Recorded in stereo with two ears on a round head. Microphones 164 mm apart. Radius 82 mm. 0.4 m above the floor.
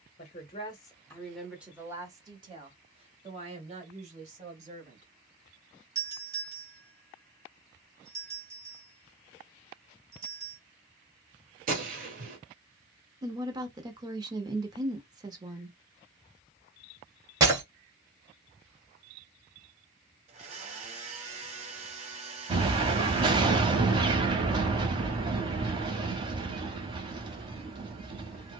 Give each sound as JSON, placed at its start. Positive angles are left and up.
{"t": 0.2, "sound": "a woman speaking", "side_deg": 40, "distance_m": 0.9}
{"t": 6.0, "sound": "a doorbell", "side_deg": -15, "distance_m": 3.0}
{"t": 11.7, "sound": "a gunshot", "side_deg": -45, "distance_m": 1.6}
{"t": 13.2, "sound": "a woman speaking", "side_deg": -20, "distance_m": 0.8}
{"t": 17.4, "sound": "breaking glass", "side_deg": -20, "distance_m": 2.0}
{"t": 20.3, "sound": "a blender", "side_deg": -35, "distance_m": 1.2}
{"t": 22.5, "sound": "an explosion", "side_deg": -25, "distance_m": 1.0}